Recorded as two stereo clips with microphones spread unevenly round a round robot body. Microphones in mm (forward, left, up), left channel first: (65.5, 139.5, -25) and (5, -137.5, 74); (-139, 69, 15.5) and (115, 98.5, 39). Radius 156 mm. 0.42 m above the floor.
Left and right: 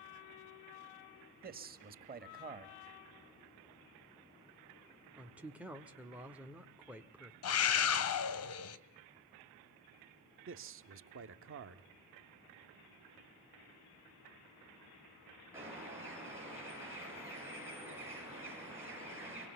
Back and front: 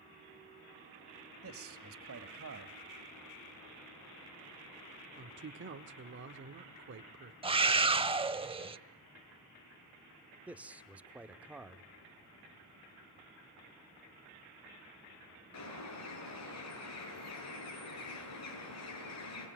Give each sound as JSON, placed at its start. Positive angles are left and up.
{"t": 1.4, "sound": "a man speaking", "azimuth_deg": -35, "distance_m": 2.0}
{"t": 5.2, "sound": "a man speaking", "azimuth_deg": 5, "distance_m": 1.3}
{"t": 7.4, "sound": "a scream", "azimuth_deg": 75, "distance_m": 2.0}
{"t": 10.5, "sound": "a man speaking", "azimuth_deg": -85, "distance_m": 1.2}
{"t": 15.5, "sound": "a bird", "azimuth_deg": 170, "distance_m": 9.0}